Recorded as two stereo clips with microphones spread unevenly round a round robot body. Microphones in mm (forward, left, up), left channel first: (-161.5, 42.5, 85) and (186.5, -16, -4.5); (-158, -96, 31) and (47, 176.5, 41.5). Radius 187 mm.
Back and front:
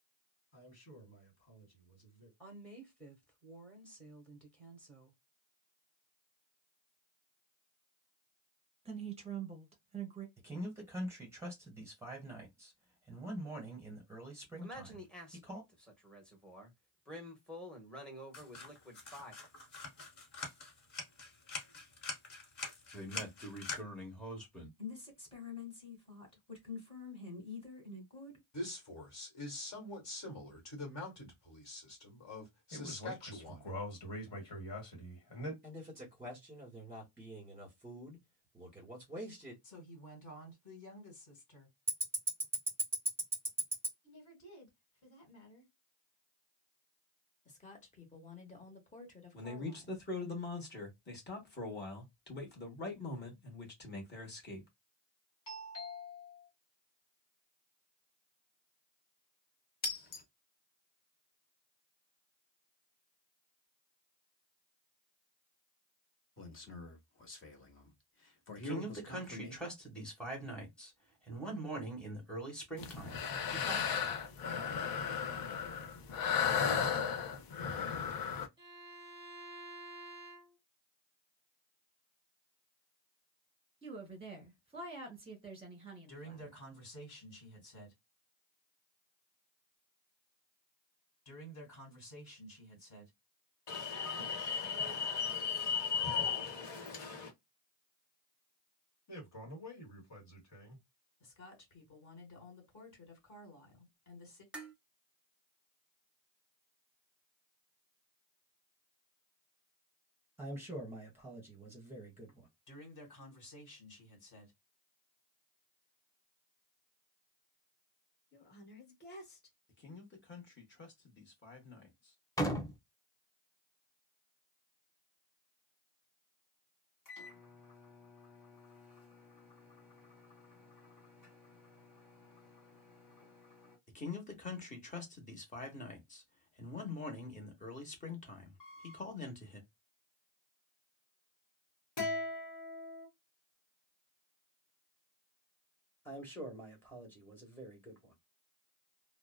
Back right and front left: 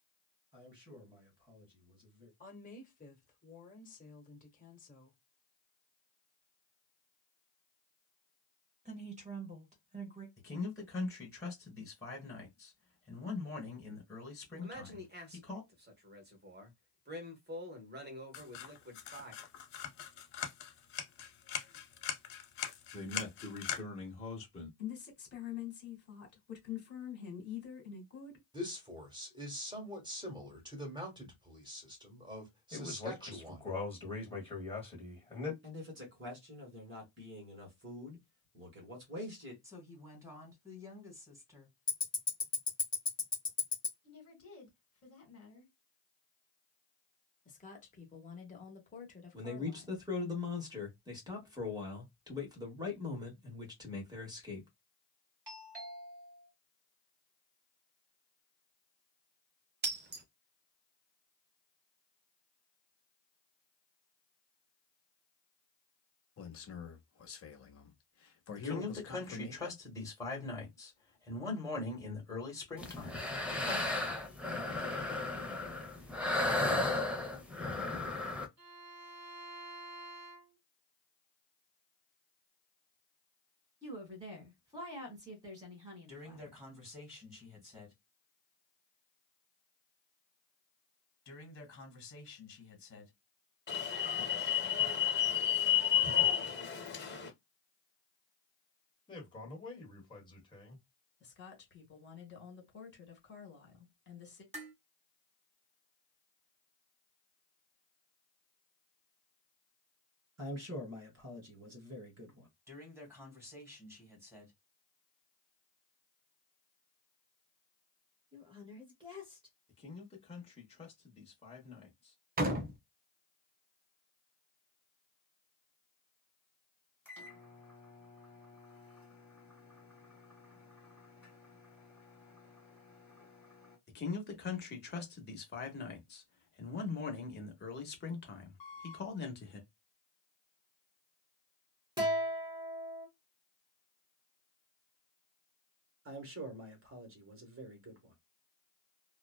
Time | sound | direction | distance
0.5 | a man speaking | 125° left | 2 m
2.4 | a woman speaking | 85° right | 1.1 m
8.8 | a woman speaking | straight ahead | 1.0 m
10.4 | a man speaking | 55° right | 1.7 m
14.6 | a man speaking | 55° left | 1.0 m
18.3 | scissors | 135° right | 1.1 m
22.9 | a man speaking | 80° right | 0.9 m
24.8 | a woman speaking | 105° right | 1.5 m
28.5 | a man speaking | 130° left | 1.4 m
32.7 | a man speaking | 155° left | 1.4 m
35.6 | a man speaking | 40° left | 1.6 m
39.6 | a woman speaking | 135° left | 1.8 m
41.9 | ticking | 60° right | 1.0 m
44.0 | a woman speaking | 145° right | 1.8 m
47.5 | a woman speaking | 115° right | 1.0 m
49.3 | a man speaking | 120° left | 1.2 m
55.5 | a doorbell | 125° left | 2.5 m
59.8 | breaking glass | 100° left | 0.6 m
66.4 | a man speaking | 130° right | 1.0 m
68.5 | a man speaking | 65° right | 1.3 m
72.8 | breathing | 140° left | 0.6 m
78.6 | a violin | 50° left | 1.4 m
83.8 | a woman speaking | 20° right | 1.2 m
86.1 | a man speaking | 130° left | 1.9 m
91.2 | a man speaking | 150° right | 1.9 m
93.7 | an alarm | straight behind | 1.1 m
99.1 | a man speaking | 175° left | 1.7 m
101.2 | a woman speaking | 160° right | 1.8 m
104.5 | dishes clattering | 20° left | 0.7 m
110.4 | a man speaking | 55° left | 1.8 m
112.7 | a man speaking | 135° left | 1.7 m
118.3 | a woman speaking | 110° left | 0.9 m
119.7 | a man speaking | 150° right | 0.9 m
122.4 | a door slam | 65° left | 0.5 m
127.0 | a microwave | 140° left | 1.7 m
133.9 | a man speaking | 115° right | 0.9 m
138.6 | a squeak | 150° right | 0.8 m
142.0 | a guitar | 130° left | 1.4 m
146.1 | a man speaking | 70° left | 1.1 m